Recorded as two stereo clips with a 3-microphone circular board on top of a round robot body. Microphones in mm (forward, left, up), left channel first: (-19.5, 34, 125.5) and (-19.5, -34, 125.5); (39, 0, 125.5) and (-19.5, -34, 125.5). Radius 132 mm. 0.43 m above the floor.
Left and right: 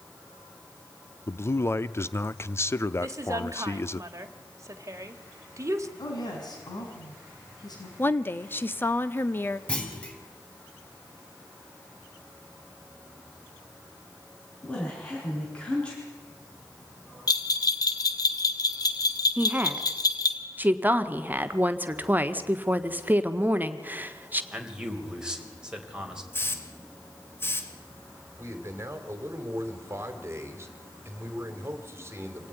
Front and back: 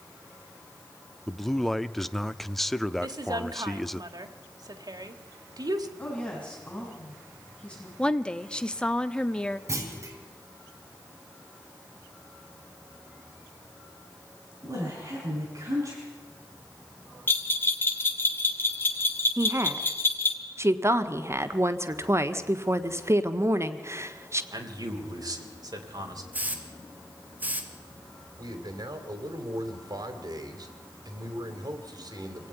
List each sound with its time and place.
1.3 s a man speaking: 115° left, 0.8 m
3.0 s a woman speaking: 130° right, 2.0 m
6.0 s a woman speaking: 105° left, 6 m
8.0 s a woman speaking: 90° left, 1.2 m
9.7 s a clunk: 165° left, 3 m
14.6 s a woman speaking: 165° left, 6.5 m
17.3 s a bell: 85° left, 1.9 m
19.4 s a woman speaking: 135° right, 1.6 m
24.5 s a man speaking: 170° right, 3.5 m
26.3 s a hiss: 145° left, 2 m
28.4 s a man speaking: 140° right, 3 m